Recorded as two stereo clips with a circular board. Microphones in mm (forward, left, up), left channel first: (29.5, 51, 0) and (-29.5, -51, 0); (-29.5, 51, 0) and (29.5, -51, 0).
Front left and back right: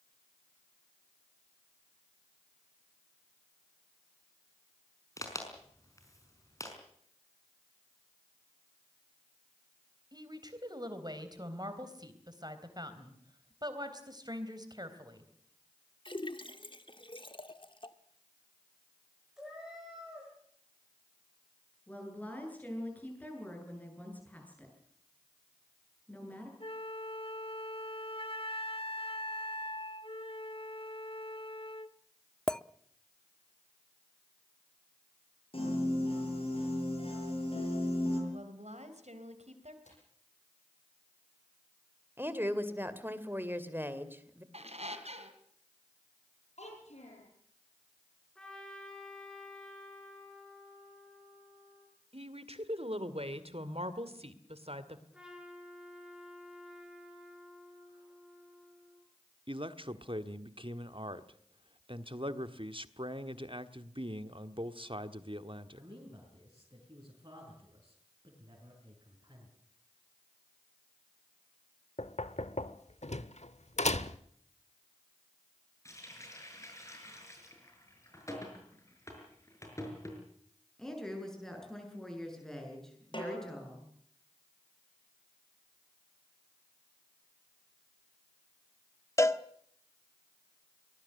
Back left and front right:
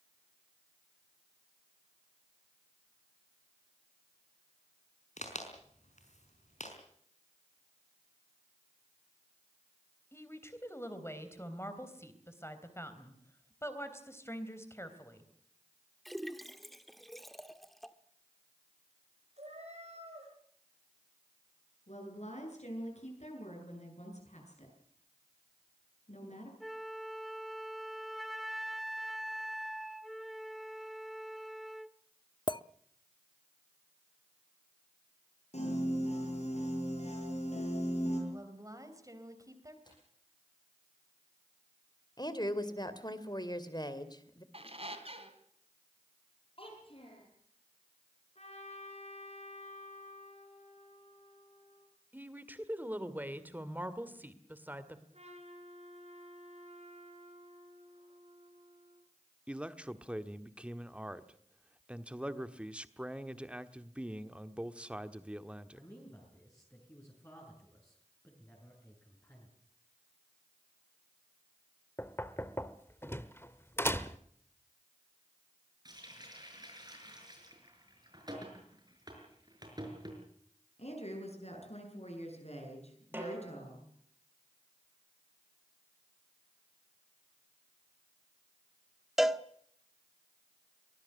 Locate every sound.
5.2 s a crack: 125° left, 5.5 m
10.1 s a woman speaking: 175° right, 3.5 m
16.1 s a splash: 30° left, 1.2 m
19.4 s a cat meowing: 35° right, 8 m
21.9 s a woman speaking: 135° left, 9.5 m
26.6 s a flute: 30° left, 1.0 m
32.5 s a clink: 140° left, 0.6 m
35.5 s a piano: 100° left, 8 m
38.3 s a woman speaking: 120° right, 3.5 m
39.8 s tearing paper: 70° left, 9 m
42.2 s a woman speaking: 170° left, 2.5 m
44.5 s a squeak: 95° right, 2.5 m
46.6 s a child speaking: 80° left, 9.5 m
48.4 s a trumpet: 145° left, 7 m
52.1 s a woman speaking: 130° right, 2.5 m
55.1 s a trumpet: 35° right, 7 m
59.5 s a man speaking: 135° right, 1.3 m
65.8 s a man speaking: 175° right, 5.5 m
72.0 s knocking: 50° left, 1.1 m
75.8 s a running tap: 5° right, 6 m
80.8 s a woman speaking: 145° left, 7.5 m
83.1 s a snare drum: 15° left, 5.5 m
89.2 s a cowbell: 25° left, 1.0 m